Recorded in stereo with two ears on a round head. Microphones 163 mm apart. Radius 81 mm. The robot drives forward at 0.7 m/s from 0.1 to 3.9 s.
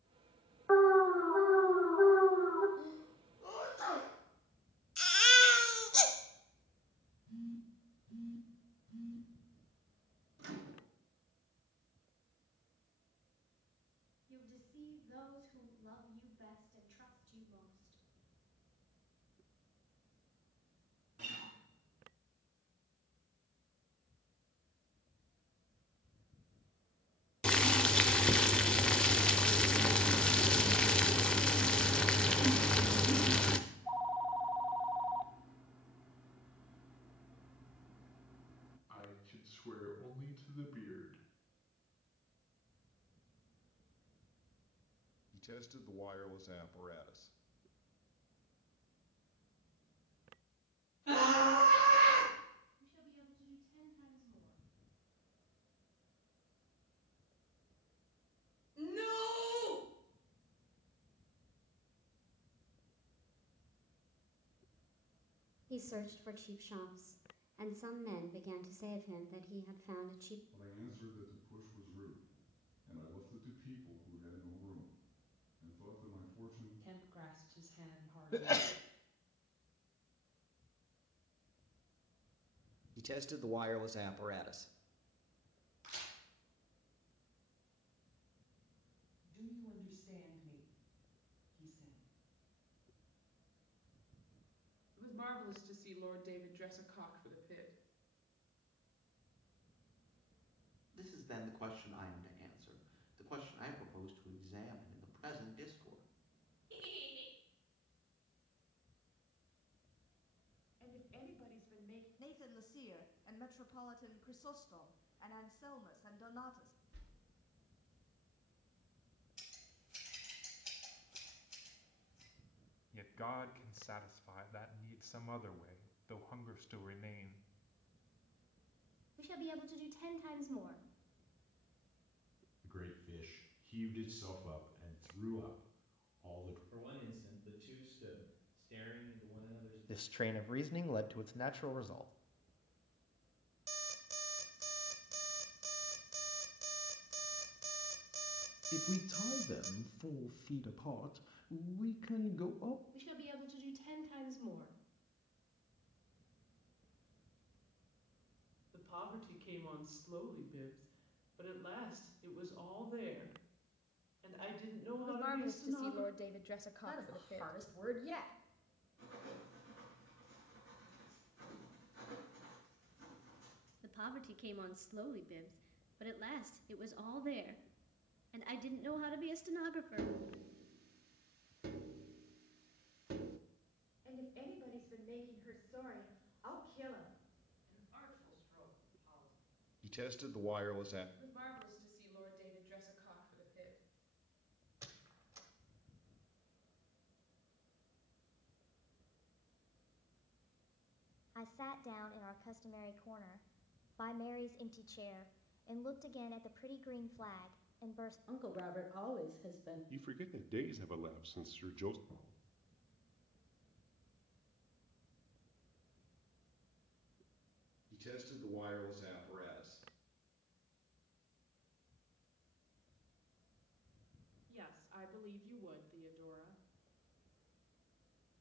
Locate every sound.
0.7 s an alarm: 5° left (ahead or behind), 0.6 m
2.8 s a sneeze: 25° left (ahead or behind), 1.0 m; by 4.2 s 15° left (ahead or behind), 1.6 m
5.0 s a baby crying: 5° left (ahead or behind), 1.3 m
7.3 s a phone buzzing: 60° right (ahead or behind), 5.5 m
10.4 s a microwave: 70° right (ahead or behind), 1.1 m
14.3 s a woman speaking: 75° right (ahead or behind), 5 m
21.2 s a guitar: 45° right (ahead or behind), 4 m
27.4 s boiling: 5° left (ahead or behind), 0.7 m
33.7 s a phone ringing: 5° right (ahead or behind), 0.6 m
38.9 s a man speaking: 5° left (ahead or behind), 4.5 m
45.3 s a man speaking: 20° left (ahead or behind), 0.7 m
51.1 s a scream: 45° right (ahead or behind), 6.5 m
52.8 s a woman speaking: 75° right (ahead or behind), 6 m
58.8 s a shout: 15° right (ahead or behind), 3 m
65.7 s a woman speaking: 20° right (ahead or behind), 1.0 m
70.5 s a man speaking: 20° right (ahead or behind), 5 m
76.8 s a woman speaking: 25° right (ahead or behind), 1.7 m
78.3 s a sneeze: 20° left (ahead or behind), 0.7 m
83.0 s a man speaking: 20° right (ahead or behind), 0.7 m
85.8 s a crack: 50° right (ahead or behind), 5.5 m
89.2 s a woman speaking: 15° right (ahead or behind), 3.5 m
95.0 s a woman speaking: 60° right (ahead or behind), 2 m
100.9 s a man speaking: 35° right (ahead or behind), 2 m
106.7 s a giggle: 65° right (ahead or behind), 3 m
110.8 s a woman speaking: 10° left (ahead or behind), 2.5 m
112.2 s a woman speaking: 25° left (ahead or behind), 0.9 m
116.9 s a whoosh: 65° right (ahead or behind), 1.3 m
119.4 s scissors: 5° right (ahead or behind), 5 m
122.9 s a man speaking: 15° left (ahead or behind), 0.9 m
129.2 s a woman speaking: 15° right (ahead or behind), 1.4 m
132.6 s a man speaking: 10° right (ahead or behind), 1.7 m
136.7 s a man speaking: 45° right (ahead or behind), 2.5 m
139.9 s a man speaking: 30° left (ahead or behind), 0.5 m
143.7 s an alarm clock: 25° right (ahead or behind), 1.0 m
148.7 s a man speaking: 25° left (ahead or behind), 0.8 m
152.9 s a woman speaking: 40° right (ahead or behind), 1.8 m
158.7 s a woman speaking: 35° right (ahead or behind), 2.5 m
165.0 s a woman speaking: 20° left (ahead or behind), 0.6 m
166.9 s a woman speaking: centre (ahead or behind), 0.9 m
169.0 s writing: 85° right, 7 m
173.8 s a woman speaking: 50° right (ahead or behind), 0.8 m
180.0 s tapping: 60° right (ahead or behind), 0.5 m
184.1 s a woman speaking: 20° right (ahead or behind), 2.5 m
187.7 s a man speaking: 50° right (ahead or behind), 5.5 m
189.8 s a man speaking: 10° right (ahead or behind), 0.8 m
191.2 s a woman speaking: 60° right (ahead or behind), 3.5 m
194.8 s a squeak: 20° right (ahead or behind), 1.2 m
201.3 s a woman speaking: 20° left (ahead or behind), 0.5 m
208.3 s a woman speaking: 5° right (ahead or behind), 1.1 m
209.9 s a man speaking: 35° right (ahead or behind), 0.6 m
212.1 s knocking: 10° left (ahead or behind), 4.5 m
217.9 s a man speaking: 75° right (ahead or behind), 8 m
224.5 s a woman speaking: 40° right (ahead or behind), 1.4 m